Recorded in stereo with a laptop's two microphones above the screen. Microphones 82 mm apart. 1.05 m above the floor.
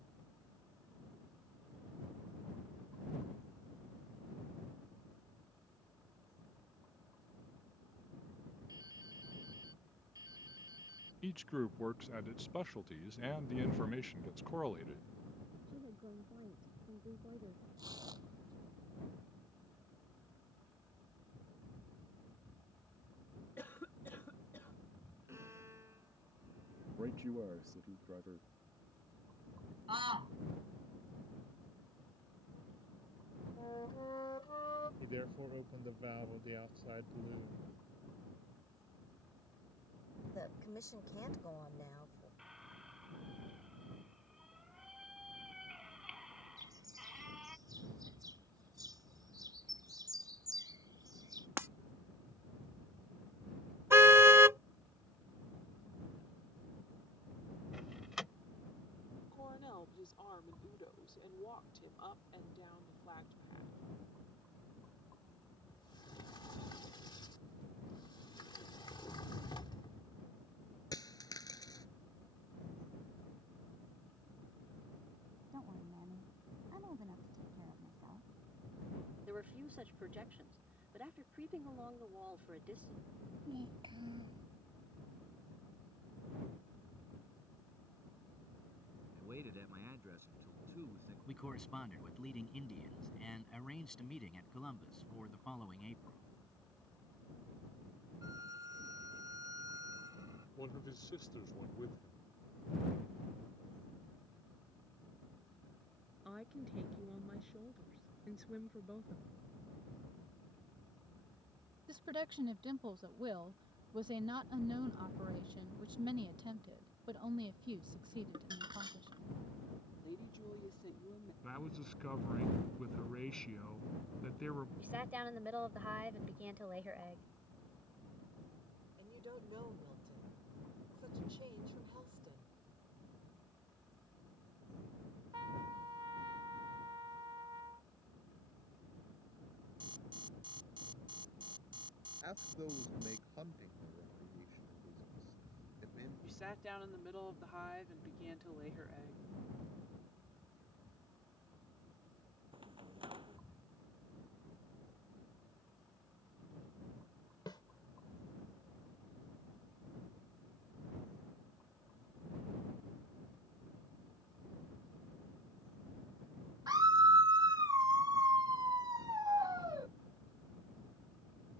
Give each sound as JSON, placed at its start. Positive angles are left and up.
{"t": 8.7, "sound": "dripping", "side_deg": -45}
{"t": 11.2, "sound": "a man speaking", "side_deg": 0}
{"t": 15.7, "sound": "a woman speaking", "side_deg": -70}
{"t": 17.8, "sound": "tearing paper", "side_deg": -50}
{"t": 23.6, "sound": "a cough", "side_deg": 30}
{"t": 25.3, "sound": "a violin", "side_deg": -35}
{"t": 27.0, "sound": "a man speaking", "side_deg": -40}
{"t": 29.9, "sound": "a scream", "side_deg": -85}
{"t": 33.6, "sound": "a flute", "side_deg": 70}
{"t": 35.0, "sound": "a man speaking", "side_deg": -80}
{"t": 40.3, "sound": "a woman speaking", "side_deg": 40}
{"t": 42.4, "sound": "a squeak", "side_deg": -5}
{"t": 46.6, "sound": "a bird", "side_deg": -45}
{"t": 51.6, "sound": "breaking glass", "side_deg": -25}
{"t": 53.9, "sound": "a car horn", "side_deg": -35}
{"t": 57.7, "sound": "a door slam", "side_deg": -5}
{"t": 59.3, "sound": "a woman speaking", "side_deg": 80}
{"t": 65.7, "sound": "a sliding door", "side_deg": 65}
{"t": 70.9, "sound": "a dropped coin", "side_deg": 50}
{"t": 75.5, "sound": "a woman speaking", "side_deg": -50}
{"t": 79.3, "sound": "a woman speaking", "side_deg": -15}
{"t": 83.5, "sound": "a child speaking", "side_deg": -70}
{"t": 89.1, "sound": "a man speaking", "side_deg": -30}
{"t": 91.3, "sound": "a man speaking", "side_deg": 5}
{"t": 98.2, "sound": "a violin", "side_deg": -45}
{"t": 100.6, "sound": "a man speaking", "side_deg": 55}
{"t": 106.2, "sound": "a woman speaking", "side_deg": -5}
{"t": 111.9, "sound": "a woman speaking", "side_deg": -65}
{"t": 118.3, "sound": "crumpling", "side_deg": -60}
{"t": 120.0, "sound": "a woman speaking", "side_deg": 65}
{"t": 121.4, "sound": "a man speaking", "side_deg": 5}
{"t": 124.8, "sound": "a woman speaking", "side_deg": -20}
{"t": 129.0, "sound": "a woman speaking", "side_deg": -80}
{"t": 135.3, "sound": "a trumpet", "side_deg": -65}
{"t": 139.8, "sound": "an alarm", "side_deg": -65}
{"t": 142.2, "sound": "a man speaking", "side_deg": -45}
{"t": 146.2, "sound": "a woman speaking", "side_deg": 0}
{"t": 152.5, "sound": "a crack", "side_deg": -85}
{"t": 157.5, "sound": "a snare drum", "side_deg": 60}
{"t": 166.7, "sound": "a scream", "side_deg": -50}